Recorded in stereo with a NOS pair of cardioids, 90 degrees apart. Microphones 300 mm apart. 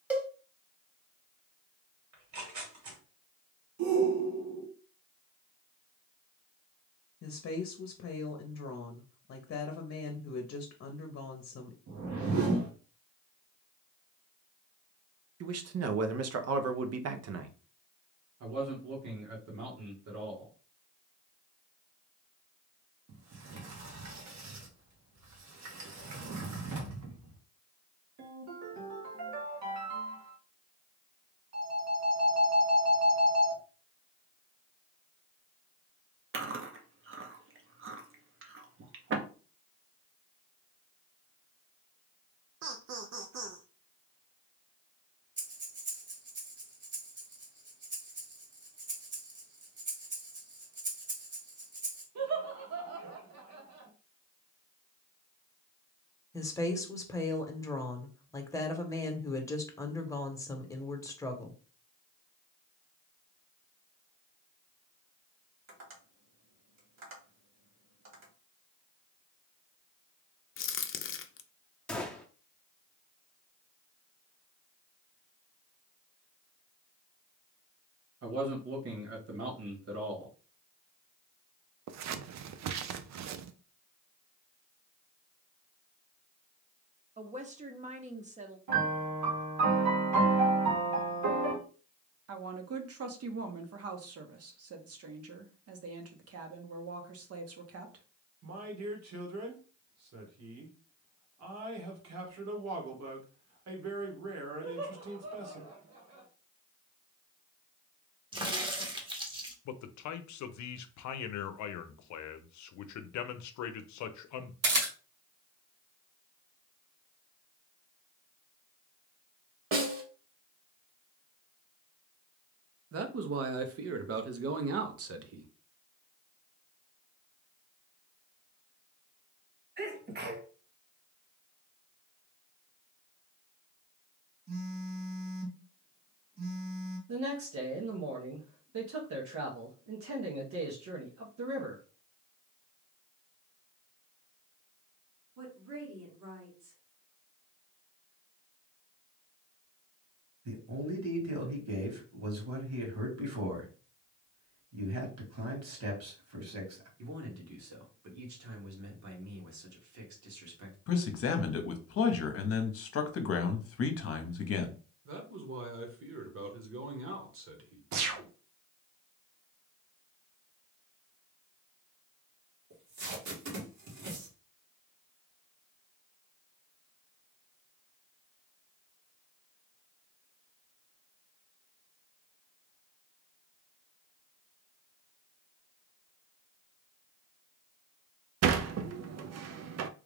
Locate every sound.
0.1 s a cowbell: 5° right, 1.0 m
2.1 s tearing paper: 65° right, 2 m
3.8 s a shout: 70° right, 1.4 m
7.2 s a woman speaking: 50° left, 0.8 m
11.9 s a whoosh: 70° right, 1.4 m
15.4 s a man speaking: 55° right, 0.8 m
18.4 s a man speaking: 65° right, 1.6 m
23.1 s a sliding door: 65° right, 1.3 m
28.2 s a ringtone: 70° right, 1.5 m
31.5 s a phone ringing: 60° right, 2.5 m
36.3 s chewing: 45° right, 0.9 m
42.6 s laughter: 60° right, 0.7 m
45.4 s breathing: 40° right, 1.5 m
52.1 s laughter: 60° right, 1.4 m
56.3 s a woman speaking: 10° left, 1.1 m
65.7 s tapping: 60° right, 2 m
70.6 s a crack: 45° left, 0.6 m
71.9 s a gunshot: 5° left, 0.8 m
78.2 s a man speaking: 55° right, 1.8 m
81.9 s scissors: 65° right, 0.5 m
87.2 s a woman speaking: 25° right, 0.9 m
88.7 s a piano: 65° right, 1.8 m
92.3 s a woman speaking: 55° right, 1.1 m
98.4 s a man speaking: 60° right, 1.6 m
104.6 s laughter: 65° right, 1.3 m
108.3 s a crack: 15° right, 1.0 m
109.7 s a man speaking: 70° left, 0.6 m
114.6 s a camera shutter: 55° right, 1.7 m
119.7 s a snare drum: 45° right, 1.5 m
122.9 s a man speaking: 50° right, 0.8 m
129.8 s a sneeze: 35° right, 1.4 m
134.5 s a phone buzzing: 35° right, 1.4 m
137.1 s a man speaking: 65° right, 1.0 m
145.4 s a woman speaking: 70° right, 1.9 m
150.4 s a man speaking: 60° right, 2 m
157.0 s a man speaking: 70° right, 1.8 m
160.9 s a man speaking: 50° left, 0.9 m
165.1 s a man speaking: 45° right, 1.4 m
167.9 s a gunshot: 70° right, 0.8 m
172.7 s tape being pulled: 65° right, 1.7 m
188.4 s a sliding door: 60° right, 0.5 m